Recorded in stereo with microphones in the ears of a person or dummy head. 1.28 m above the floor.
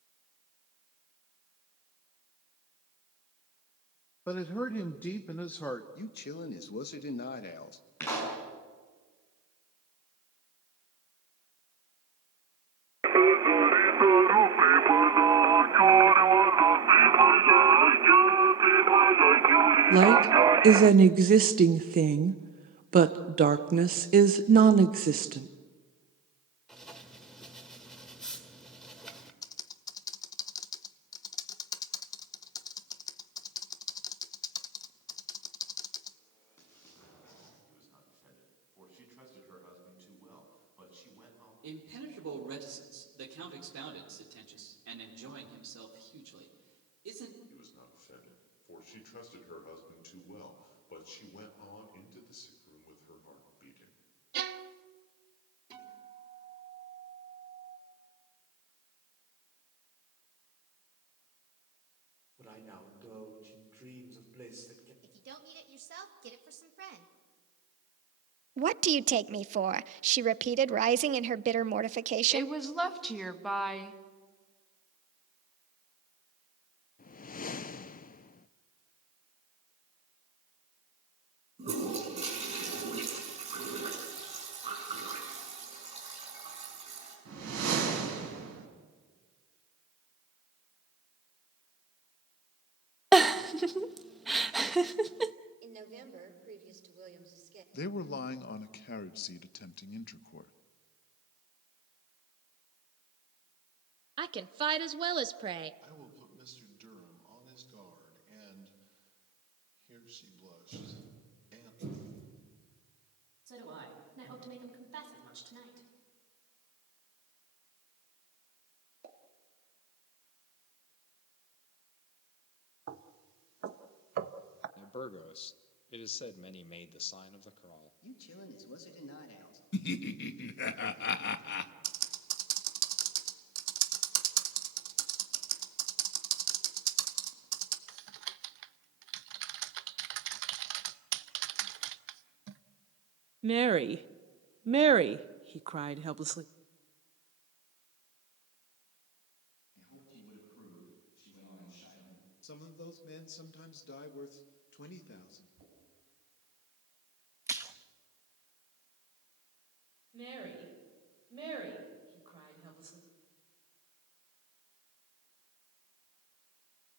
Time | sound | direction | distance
4.3 | a man speaking | 10° left (ahead or behind) | 0.9 m
6.0 | a man speaking | 55° left (ahead or behind) | 1.1 m
8.0 | a pop | 15° left (ahead or behind) | 6.5 m
13.0 | singing | 20° right (ahead or behind) | 0.6 m
19.9 | a woman speaking | 40° right (ahead or behind) | 0.8 m
26.7 | writing | 5° left (ahead or behind) | 1.8 m
29.4 | typing on a keyboard | 20° left (ahead or behind) | 0.8 m
36.1 | an explosion | 15° left (ahead or behind) | 9 m
37.7 | a man speaking | 10° right (ahead or behind) | 9 m
41.6 | a man speaking | 90° right | 3.5 m
47.5 | a man speaking | 50° left (ahead or behind) | 4 m
54.3 | a violin | 55° right (ahead or behind) | 1.2 m
55.7 | a guitar | 25° right (ahead or behind) | 5 m
62.4 | a man speaking | 10° right (ahead or behind) | 5 m
65.0 | a woman speaking | 50° right (ahead or behind) | 2 m
68.6 | a woman speaking | 40° right (ahead or behind) | 0.6 m
72.3 | a woman speaking | centre (ahead or behind) | 1.3 m
77.0 | a whoosh | 40° left (ahead or behind) | 0.5 m
81.6 | a toilet flushing | 30° right (ahead or behind) | 7.5 m
87.2 | a whoosh | 75° right (ahead or behind) | 5.5 m
93.1 | a giggle | centre (ahead or behind) | 0.8 m
95.6 | a woman speaking | 40° right (ahead or behind) | 4.5 m
97.7 | a man speaking | 55° left (ahead or behind) | 1.0 m
104.2 | a woman speaking | 25° right (ahead or behind) | 0.6 m
105.8 | a man speaking | 30° right (ahead or behind) | 4 m
110.7 | a thud | 50° right (ahead or behind) | 9.5 m
113.5 | a woman speaking | 65° right (ahead or behind) | 8 m
119.0 | a pop | 50° right (ahead or behind) | 2.5 m
122.9 | knocking | 55° right (ahead or behind) | 1.1 m
124.8 | a man speaking | 35° left (ahead or behind) | 1.1 m
128.0 | a man speaking | 75° left (ahead or behind) | 2.5 m
129.7 | laughter | 60° left (ahead or behind) | 1.4 m
131.8 | typing on a keyboard | 80° right | 1.8 m
137.9 | typing on a keyboard | 60° right (ahead or behind) | 0.7 m
143.4 | a woman speaking | 30° right (ahead or behind) | 0.5 m
149.8 | a man speaking | 65° left (ahead or behind) | 6.5 m
152.4 | a man speaking | 60° left (ahead or behind) | 1.9 m
155.6 | knocking | 50° right (ahead or behind) | 7 m
157.5 | a splash | 10° right (ahead or behind) | 0.9 m
160.1 | a woman speaking | 25° right (ahead or behind) | 7.5 m